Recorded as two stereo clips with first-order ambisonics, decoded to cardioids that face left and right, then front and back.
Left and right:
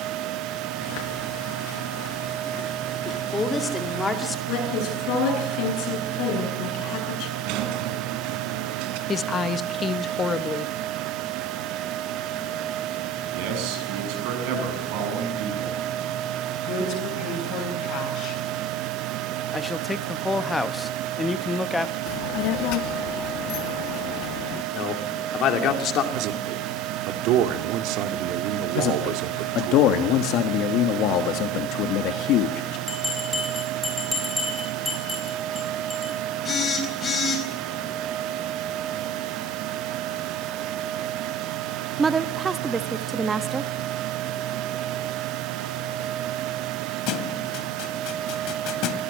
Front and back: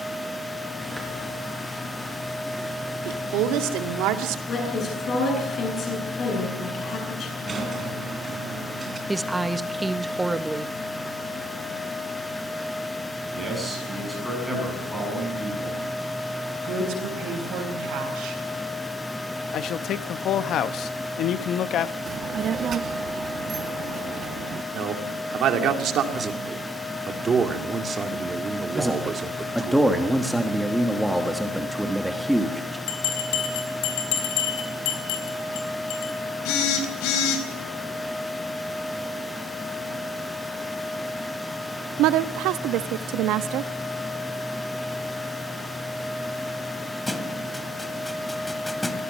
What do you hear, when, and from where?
0.8 s footsteps: 90° left, 6 m; by 4.0 s 80° left, 7.5 m
3.0 s a woman speaking: 165° left, 2 m
4.5 s a woman speaking: 55° left, 8.5 m
7.4 s a squeak: 105° right, 3 m
9.1 s a woman speaking: 105° left, 0.7 m
13.3 s a man speaking: 85° right, 7.5 m
16.6 s a woman speaking: 135° left, 3.5 m
19.5 s a man speaking: 15° left, 0.7 m
22.1 s a child speaking: 115° left, 0.5 m
24.7 s a man speaking: 130° left, 2.5 m
26.1 s a man speaking: 110° right, 2 m
28.8 s a man speaking: 90° left, 1.3 m
32.9 s a bell: 5° left, 5 m
36.5 s a phone buzzing: 25° left, 4 m
42.0 s a woman speaking: 160° right, 0.7 m
47.1 s a thud: 80° left, 0.9 m